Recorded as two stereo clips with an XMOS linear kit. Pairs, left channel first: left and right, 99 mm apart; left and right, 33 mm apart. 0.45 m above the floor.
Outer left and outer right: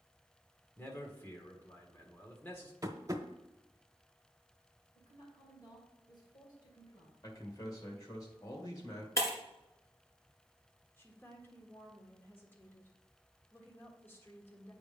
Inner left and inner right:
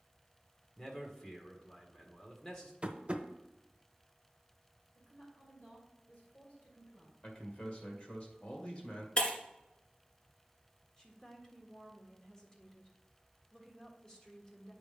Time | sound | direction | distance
0.8 | a man speaking | 20° left (ahead or behind) | 1.5 m
2.8 | tapping | 35° right (ahead or behind) | 0.8 m
5.0 | a woman speaking | 50° left (ahead or behind) | 2.5 m
7.2 | a man speaking | 40° left (ahead or behind) | 2 m
9.2 | breaking glass | 30° left (ahead or behind) | 1.9 m
11.0 | a woman speaking | 20° left (ahead or behind) | 1.4 m